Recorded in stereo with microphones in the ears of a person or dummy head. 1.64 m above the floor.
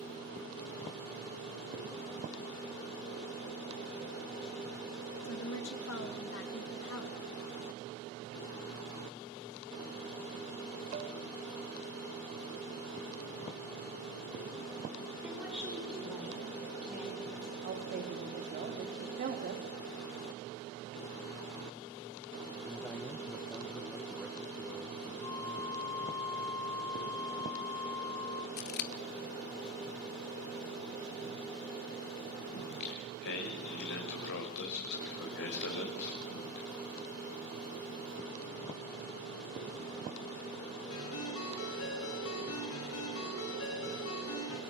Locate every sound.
5.2 s a woman speaking: 75° left (ahead or behind), 3.5 m
10.9 s dishes clattering: 40° right (ahead or behind), 4 m
15.2 s a woman speaking: centre (ahead or behind), 6.5 m
17.6 s a woman speaking: 45° right (ahead or behind), 4 m
22.6 s a man speaking: 5° left (ahead or behind), 1.6 m
25.2 s a flute: 25° left (ahead or behind), 4.5 m
28.6 s scissors: 55° left (ahead or behind), 1.1 m
32.5 s singing: 65° left (ahead or behind), 6 m
40.9 s a ringtone: 85° left, 8.5 m